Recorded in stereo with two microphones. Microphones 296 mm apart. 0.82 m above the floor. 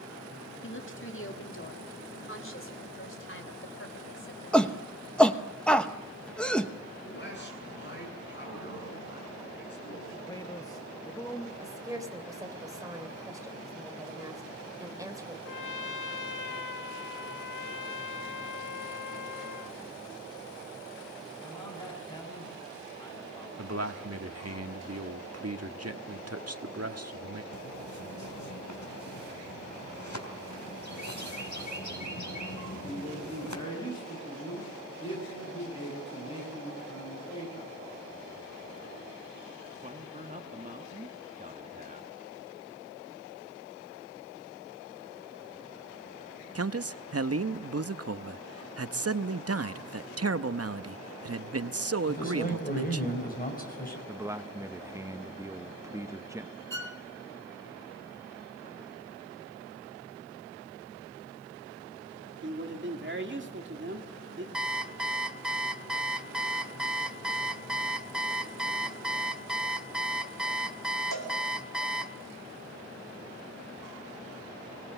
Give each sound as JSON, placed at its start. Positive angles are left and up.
{"t": 0.6, "sound": "a woman speaking", "side_deg": 40, "distance_m": 1.8}
{"t": 4.5, "sound": "a shout", "side_deg": 5, "distance_m": 1.0}
{"t": 7.0, "sound": "a man speaking", "side_deg": 35, "distance_m": 9.5}
{"t": 10.2, "sound": "a man speaking", "side_deg": 10, "distance_m": 1.3}
{"t": 11.6, "sound": "a woman speaking", "side_deg": -10, "distance_m": 3.5}
{"t": 15.4, "sound": "a trumpet", "side_deg": 85, "distance_m": 1.5}
{"t": 21.4, "sound": "a man speaking", "side_deg": 15, "distance_m": 8.0}
{"t": 23.6, "sound": "a man speaking", "side_deg": -55, "distance_m": 1.6}
{"t": 27.5, "sound": "a bird", "side_deg": 70, "distance_m": 3.0}
{"t": 32.8, "sound": "a man speaking", "side_deg": 15, "distance_m": 9.0}
{"t": 39.8, "sound": "a man speaking", "side_deg": -25, "distance_m": 1.3}
{"t": 46.5, "sound": "a man speaking", "side_deg": -55, "distance_m": 0.7}
{"t": 52.1, "sound": "a man speaking", "side_deg": 30, "distance_m": 5.5}
{"t": 54.1, "sound": "a man speaking", "side_deg": -10, "distance_m": 0.6}
{"t": 56.7, "sound": "a violin", "side_deg": 10, "distance_m": 2.5}
{"t": 62.4, "sound": "a man speaking", "side_deg": -40, "distance_m": 2.5}
{"t": 64.5, "sound": "an alarm clock", "side_deg": -5, "distance_m": 1.1}
{"t": 71.1, "sound": "a cowbell", "side_deg": 55, "distance_m": 5.0}